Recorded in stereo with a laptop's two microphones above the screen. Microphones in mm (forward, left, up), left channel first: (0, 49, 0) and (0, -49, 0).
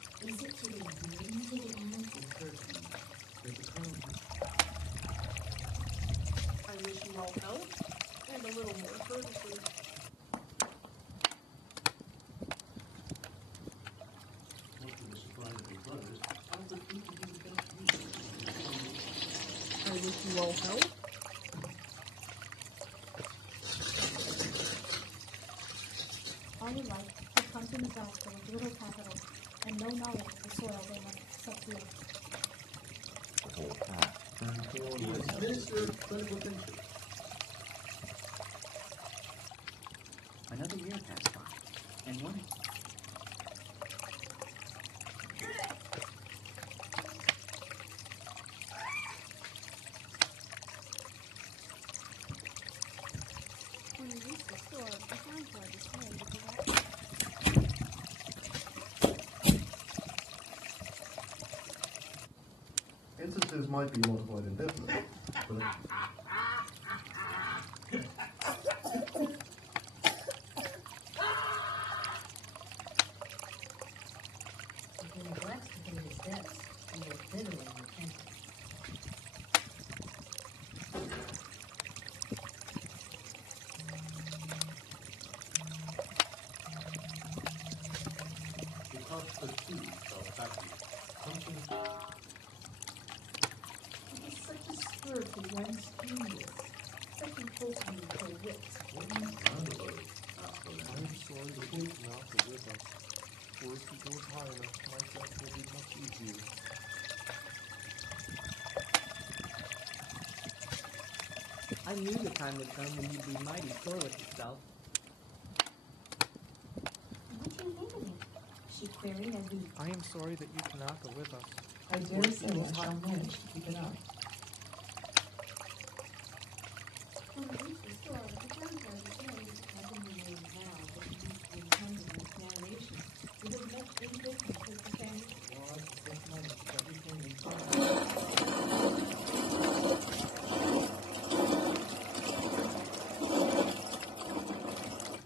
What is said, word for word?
Is it today? Is it I wish you all health and a little more courtesy. I wish you all health. I would like to come to Nebraska with little capital and no knowledge of the soil they must subdue. Is this your clinical picture? Another year passed by, and one. When we reached the store, the sign board displayed the directions. Instances might be multiplied indefinitely, but if he neglects to pay his debts, he will bitterly repent it. Because the two shall happy, something. Such a spur to one's genius, such impulsivity for wit. What do you sound about it? I'm sorry to hate not to with us. For if he goes higher, my death will be much easier. I knew the time would come when you'd be mighty sore with yourself. What do you think of me? She queried as we... I am sorry that you cannot go with us. I dare say I shall manage to keep it up. When we reached the store, the grandfather was saying that having been made now that he used to intend in this narration, it was much indifferent to the family. Well, I just managed everything in time.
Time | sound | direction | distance
0.2 | a woman speaking | 40° right (ahead or behind) | 4.5 m
2.1 | a man speaking | 20° left (ahead or behind) | 3.5 m
4.3 | a dog barking | 45° right (ahead or behind) | 2.5 m
6.7 | a woman speaking | 25° left (ahead or behind) | 3 m
10.3 | a crack | 85° left | 1.0 m
14.8 | a man speaking | 70° right (ahead or behind) | 3 m
17.9 | frying | 15° left (ahead or behind) | 5 m
19.9 | a woman speaking | 35° right (ahead or behind) | 0.8 m
21.5 | tape being pulled | 45° right (ahead or behind) | 4 m
26.6 | a woman speaking | 35° left (ahead or behind) | 2.5 m
33.4 | a man speaking | 55° right (ahead or behind) | 1.0 m
35.0 | a man speaking | 40° left (ahead or behind) | 4 m
40.5 | a man speaking | 15° left (ahead or behind) | 1.9 m
42.5 | a dropped coin | 35° left (ahead or behind) | 0.5 m
45.2 | a shout | centre (ahead or behind) | 4.5 m
48.7 | a cat meowing | 5° left (ahead or behind) | 0.8 m
52.3 | footsteps | centre (ahead or behind) | 1.4 m
54.0 | a woman speaking | 35° right (ahead or behind) | 0.6 m
56.7 | tearing paper | 70° left (ahead or behind) | 1.0 m
63.2 | a man speaking | 20° right (ahead or behind) | 3.5 m
64.6 | laughter | 35° left (ahead or behind) | 3.5 m
68.4 | a cough | 45° right (ahead or behind) | 0.8 m
71.2 | a scream | 45° left (ahead or behind) | 3 m
75.0 | a woman speaking | 5° left (ahead or behind) | 5.5 m
80.9 | a whoosh | 20° left (ahead or behind) | 1.9 m
83.6 | a phone buzzing | centre (ahead or behind) | 5.5 m
88.9 | a man speaking | 45° right (ahead or behind) | 3 m
91.7 | a snare drum | 60° right (ahead or behind) | 0.9 m
94.1 | a woman speaking | 30° left (ahead or behind) | 1.8 m
98.9 | a man speaking | 30° right (ahead or behind) | 3.5 m
100.8 | a man speaking | 45° right (ahead or behind) | 1.0 m
106.6 | a violin | centre (ahead or behind) | 6 m
111.9 | a man speaking | 25° left (ahead or behind) | 1.0 m
117.3 | a woman speaking | 20° left (ahead or behind) | 5 m
119.8 | a man speaking | 10° right (ahead or behind) | 0.6 m
121.9 | a woman speaking | 45° left (ahead or behind) | 3 m
127.3 | a woman speaking | 20° right (ahead or behind) | 2.5 m
129.7 | a woman speaking | 60° right (ahead or behind) | 2.5 m
135.3 | a man speaking | 70° right (ahead or behind) | 2 m
137.4 | crushing | 55° right (ahead or behind) | 1.0 m